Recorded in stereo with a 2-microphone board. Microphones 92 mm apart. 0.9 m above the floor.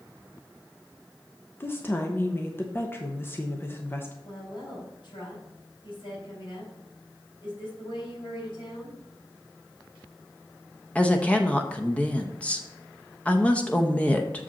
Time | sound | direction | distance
1.6 | a woman speaking | 25° left (ahead or behind) | 0.9 m
4.2 | a woman speaking | 70° left (ahead or behind) | 4.5 m
10.9 | a woman speaking | 15° left (ahead or behind) | 0.7 m